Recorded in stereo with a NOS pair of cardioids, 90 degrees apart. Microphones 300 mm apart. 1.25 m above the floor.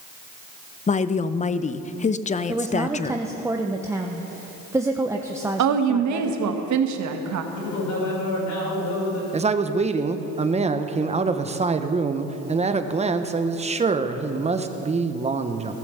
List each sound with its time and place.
0.9 s a woman speaking: 25° left, 0.6 m
2.5 s a woman speaking: 10° right, 0.7 m
5.6 s a woman speaking: 65° right, 1.3 m
7.5 s a man speaking: 70° left, 4.5 m
9.3 s a man speaking: 20° right, 0.9 m